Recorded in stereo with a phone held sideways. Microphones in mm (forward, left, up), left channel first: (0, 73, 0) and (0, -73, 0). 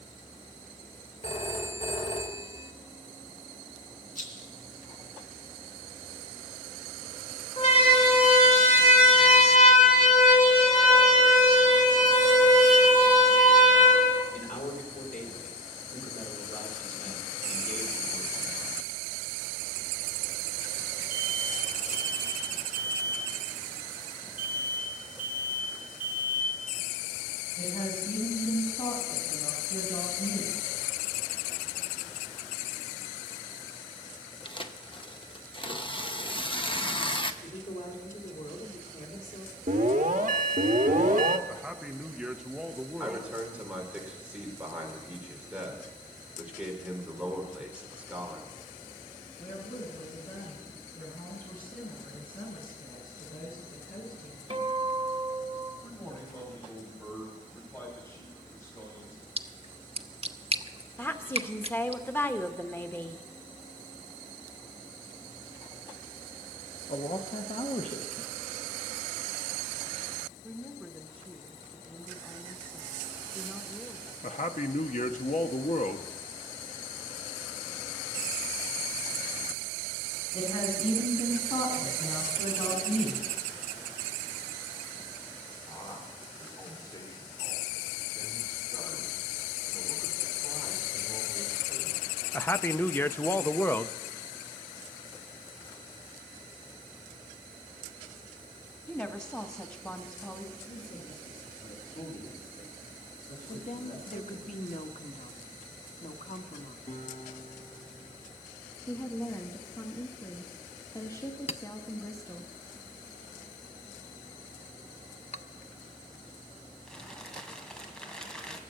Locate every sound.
1.2 s a phone ringing: 45° left (ahead or behind), 2 m
4.2 s a rattle: 70° left (ahead or behind), 3 m
7.6 s a siren: 45° left (ahead or behind), 3 m; by 14.2 s 65° left (ahead or behind), 7.5 m
14.3 s a man speaking: 80° left, 3.5 m
21.1 s an alarm: 65° right (ahead or behind), 4 m
27.6 s a woman speaking: 85° left, 4.5 m
34.5 s tearing paper: 35° left (ahead or behind), 0.8 m
37.4 s a woman speaking: 65° left (ahead or behind), 3 m
39.7 s an alarm: 75° right (ahead or behind), 1.2 m
41.5 s a man speaking: 5° right (ahead or behind), 0.8 m
43.0 s a man speaking: 10° right (ahead or behind), 3.5 m
49.4 s a woman speaking: 75° left (ahead or behind), 8 m
54.5 s a guitar: 40° right (ahead or behind), 2.5 m
55.8 s a man speaking: 15° left (ahead or behind), 4.5 m
59.4 s a splash: 45° right (ahead or behind), 0.7 m
61.0 s a woman speaking: 15° left (ahead or behind), 1.2 m
66.9 s a man speaking: 50° left (ahead or behind), 1.2 m
70.4 s a woman speaking: 5° left (ahead or behind), 1.1 m
74.2 s a man speaking: 60° left (ahead or behind), 0.8 m
80.3 s a woman speaking: 40° left (ahead or behind), 5.5 m
85.7 s a man speaking: 30° left (ahead or behind), 3.5 m
92.3 s a man speaking: 15° left (ahead or behind), 0.6 m
98.9 s a woman speaking: 20° left (ahead or behind), 1.5 m
100.7 s a man speaking: 85° left, 7.5 m
103.5 s a woman speaking: 65° left (ahead or behind), 1.4 m
106.9 s a guitar: 60° left (ahead or behind), 2.5 m
108.9 s a woman speaking: 20° left (ahead or behind), 1.3 m
111.5 s a clink: 50° left (ahead or behind), 0.5 m
116.9 s crumpling: 5° left (ahead or behind), 2 m